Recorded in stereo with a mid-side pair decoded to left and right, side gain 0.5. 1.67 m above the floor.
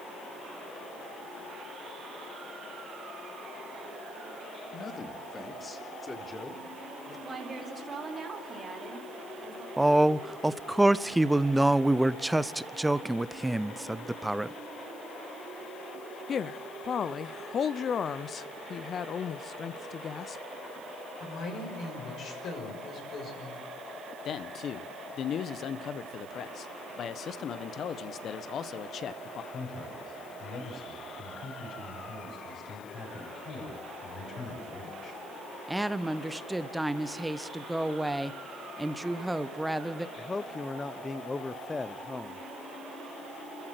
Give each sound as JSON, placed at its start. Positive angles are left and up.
{"t": 4.7, "sound": "a man speaking", "azimuth_deg": 50, "distance_m": 2.0}
{"t": 7.2, "sound": "a woman speaking", "azimuth_deg": -30, "distance_m": 4.0}
{"t": 9.8, "sound": "a man speaking", "azimuth_deg": -10, "distance_m": 0.8}
{"t": 16.3, "sound": "a woman speaking", "azimuth_deg": 45, "distance_m": 0.6}
{"t": 21.2, "sound": "a woman speaking", "azimuth_deg": 65, "distance_m": 7.0}
{"t": 24.2, "sound": "a man speaking", "azimuth_deg": 55, "distance_m": 1.3}
{"t": 29.5, "sound": "a man speaking", "azimuth_deg": 60, "distance_m": 8.5}
{"t": 35.7, "sound": "a woman speaking", "azimuth_deg": -5, "distance_m": 1.2}
{"t": 40.2, "sound": "a man speaking", "azimuth_deg": 20, "distance_m": 0.9}